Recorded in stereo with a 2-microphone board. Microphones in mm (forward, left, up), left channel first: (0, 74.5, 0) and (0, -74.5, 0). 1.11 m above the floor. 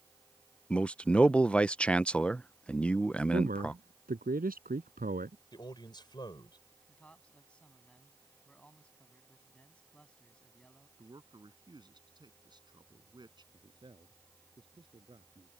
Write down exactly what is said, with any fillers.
Most noble vice-chancellor, a new eminent Homer, pro... the greatest Greek poet. The audience flowed. The tops of some of them were almost covered with dense clusters of yellow. The worker refuses to take this trouble, which, if he failed, his pistol back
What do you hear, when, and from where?
0.7 s a man speaking: 10° left (ahead or behind)
3.3 s a man speaking: 75° right (ahead or behind)
5.5 s a man speaking: 30° left (ahead or behind)
6.9 s a man speaking: 5° left (ahead or behind)
11.0 s a man speaking: 30° right (ahead or behind)
13.5 s a man speaking: 35° right (ahead or behind)